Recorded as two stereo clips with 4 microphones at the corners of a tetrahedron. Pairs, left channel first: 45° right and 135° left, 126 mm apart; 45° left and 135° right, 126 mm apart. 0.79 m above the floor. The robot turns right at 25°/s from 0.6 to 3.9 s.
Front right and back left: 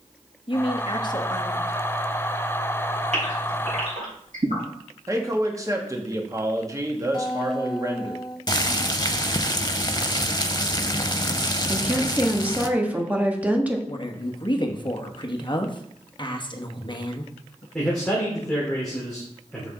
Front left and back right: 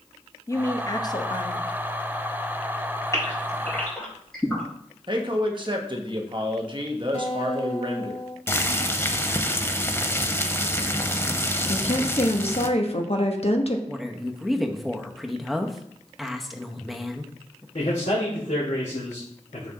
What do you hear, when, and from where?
0.5 s a woman speaking: 15° right, 0.8 m; by 1.8 s 15° left, 0.8 m
3.1 s a gasp: 110° left, 4.5 m; by 4.6 s 130° left, 4.5 m
5.1 s a man speaking: 170° right, 1.2 m
7.1 s a guitar: 10° left, 1.0 m
8.5 s boiling: 10° right, 0.7 m
11.7 s a woman speaking: 60° left, 1.1 m
13.9 s a woman speaking: 45° right, 0.9 m
17.8 s a man speaking: 40° left, 2.5 m